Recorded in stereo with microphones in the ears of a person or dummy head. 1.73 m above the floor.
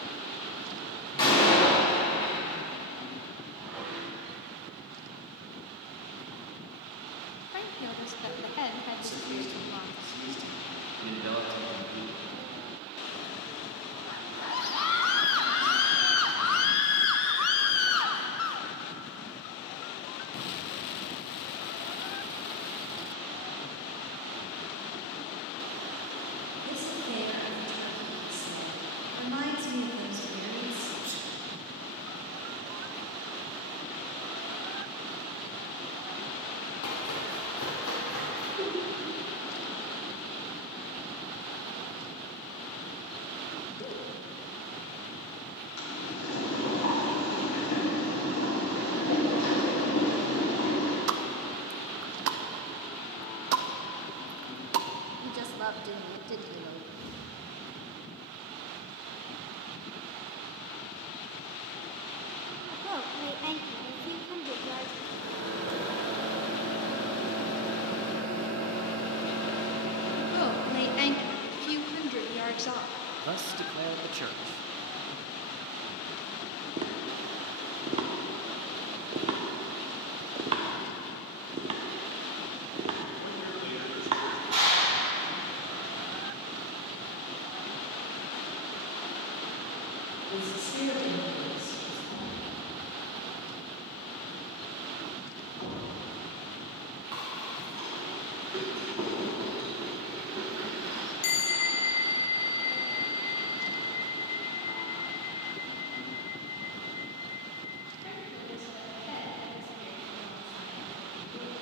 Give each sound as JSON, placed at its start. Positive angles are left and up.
{"t": 1.1, "sound": "a door slam", "side_deg": 25, "distance_m": 3.0}
{"t": 3.5, "sound": "dishes clattering", "side_deg": -5, "distance_m": 1.6}
{"t": 7.5, "sound": "a woman speaking", "side_deg": 65, "distance_m": 0.7}
{"t": 9.0, "sound": "a man speaking", "side_deg": -80, "distance_m": 1.8}
{"t": 14.1, "sound": "a scream", "side_deg": 75, "distance_m": 1.1}
{"t": 20.3, "sound": "an explosion", "side_deg": 55, "distance_m": 0.6}
{"t": 26.6, "sound": "a woman speaking", "side_deg": -60, "distance_m": 2.0}
{"t": 31.0, "sound": "a sneeze", "side_deg": -10, "distance_m": 4.0}
{"t": 36.8, "sound": "running footsteps", "side_deg": 65, "distance_m": 4.0}
{"t": 38.6, "sound": "laughter", "side_deg": -30, "distance_m": 1.0}
{"t": 43.7, "sound": "a man speaking", "side_deg": 25, "distance_m": 1.2}
{"t": 45.8, "sound": "boiling", "side_deg": 75, "distance_m": 4.0}
{"t": 51.1, "sound": "a pop", "side_deg": -75, "distance_m": 0.7}
{"t": 55.2, "sound": "a woman speaking", "side_deg": -70, "distance_m": 0.7}
{"t": 56.9, "sound": "a thud", "side_deg": -30, "distance_m": 3.0}
{"t": 62.7, "sound": "a woman speaking", "side_deg": -10, "distance_m": 0.9}
{"t": 65.0, "sound": "a microwave", "side_deg": -60, "distance_m": 1.4}
{"t": 70.2, "sound": "a woman speaking", "side_deg": 55, "distance_m": 0.9}
{"t": 73.2, "sound": "a man speaking", "side_deg": -80, "distance_m": 0.5}
{"t": 76.8, "sound": "tapping", "side_deg": -30, "distance_m": 1.0}
{"t": 83.2, "sound": "a man speaking", "side_deg": 65, "distance_m": 2.0}
{"t": 84.5, "sound": "a clap", "side_deg": -35, "distance_m": 5.0}
{"t": 90.3, "sound": "a woman speaking", "side_deg": 70, "distance_m": 4.5}
{"t": 92.1, "sound": "a thud", "side_deg": 55, "distance_m": 5.5}
{"t": 97.1, "sound": "chewing", "side_deg": -20, "distance_m": 3.0}
{"t": 101.2, "sound": "a bell", "side_deg": 55, "distance_m": 0.9}
{"t": 108.0, "sound": "a woman speaking", "side_deg": 45, "distance_m": 4.0}